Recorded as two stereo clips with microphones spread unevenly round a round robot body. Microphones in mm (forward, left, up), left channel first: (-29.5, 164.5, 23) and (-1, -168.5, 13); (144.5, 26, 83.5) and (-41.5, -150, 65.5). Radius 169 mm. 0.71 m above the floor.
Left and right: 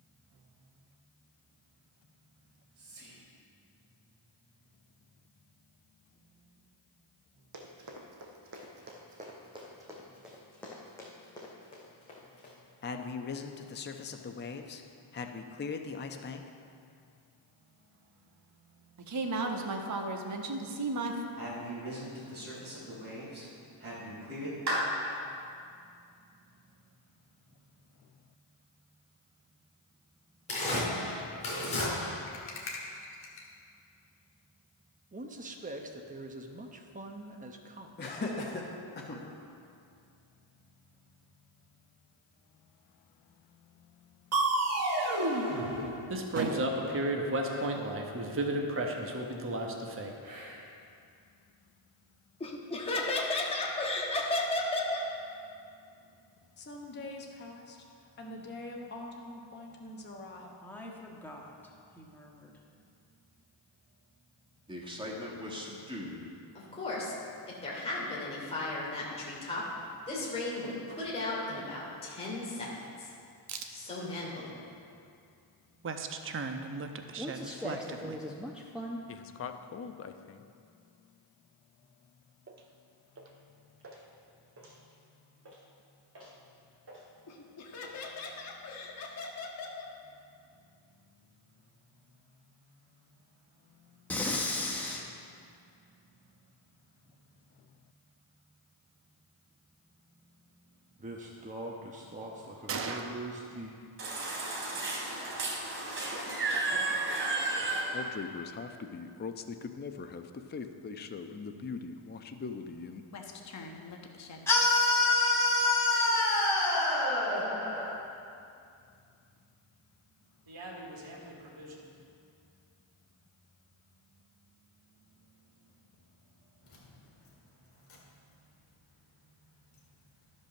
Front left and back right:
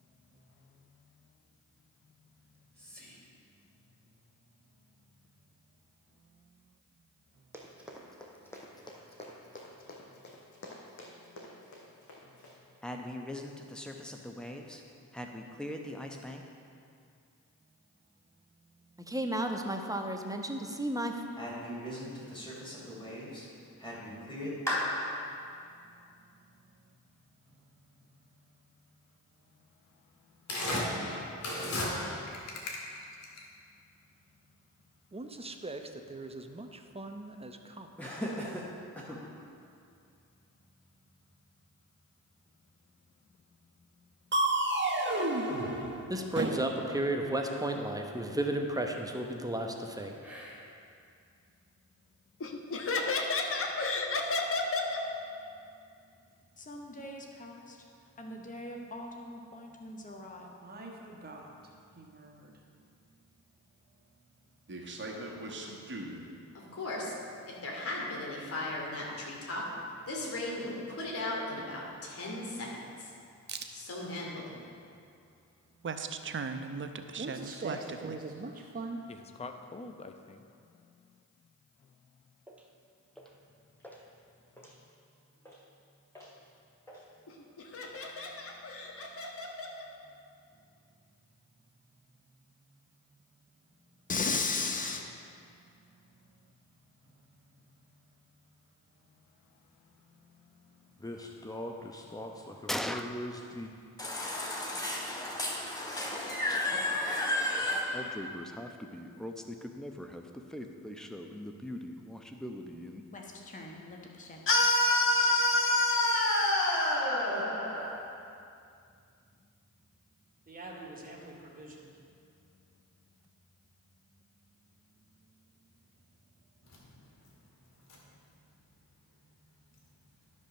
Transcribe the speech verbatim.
Had we risen to the surface of the waves? Had we cleared the ice bank? I came out, as my father has mentioned, to see my... Had we risen to the surface of the waves? Had we cleared... One suspects that there is as much fun as comfort. This brings up a period of West Point life whose vivid impressions will be the last to fade. Some days passed, and the day of autumn appointments arrived. I forgot, he murmured. The excitement was subdued. Of course, if there had been any fire in that treetop, this rain would put it out in about ten seconds. So nimble. West turned and looked at the shed reflectively. It was as much fun. It has caught cold, I think. This dog is thoughts like a river's deep. Outriders have to be, or else they could never have the faith they showed in the beauty, washability, and... West turned and looked at the shed. The abbey was amply provisioned.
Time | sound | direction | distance
2.4 | whispering | 45° right | 3.5 m
7.5 | running footsteps | 55° right | 1.8 m
12.8 | a man speaking | 135° left | 0.7 m
19.0 | a woman speaking | 65° right | 1.0 m
21.4 | a man speaking | 25° right | 3.5 m
24.7 | a clap | 35° right | 4 m
30.5 | tearing paper | 25° left | 4 m
32.3 | a rattle | 40° left | 1.4 m
35.1 | a man speaking | 115° right | 0.7 m
38.0 | laughter | 130° left | 1.1 m
44.3 | crushing | 110° right | 1.1 m
46.1 | a man speaking | 70° right | 1.0 m
50.2 | whispering | 50° right | 3 m
52.4 | laughter | 25° left | 1.2 m
56.6 | a woman speaking | 70° left | 1.2 m
60.6 | a woman speaking | straight behind | 1.2 m
64.7 | a man speaking | 155° right | 1.4 m
66.5 | a woman speaking | 20° left | 2.5 m
73.5 | a crack | 100° right | 0.7 m
75.8 | a woman speaking | 125° right | 0.7 m
77.2 | a man speaking | 170° right | 0.6 m
79.1 | a man speaking | 95° left | 0.5 m
82.5 | footsteps | 55° right | 0.8 m
87.3 | laughter | 60° left | 1.4 m
94.1 | breathing | 10° left | 0.8 m
101.0 | a man speaking | 30° right | 0.7 m
102.7 | a gunshot | 50° right | 0.6 m
104.0 | a baby crying | 30° right | 1.5 m
107.9 | a man speaking | 135° left | 0.5 m
113.1 | a woman speaking | 95° left | 1.1 m
114.5 | a scream | 15° left | 4 m
120.5 | a man speaking | 85° right | 1.9 m
126.6 | keys jangling | 45° left | 1.8 m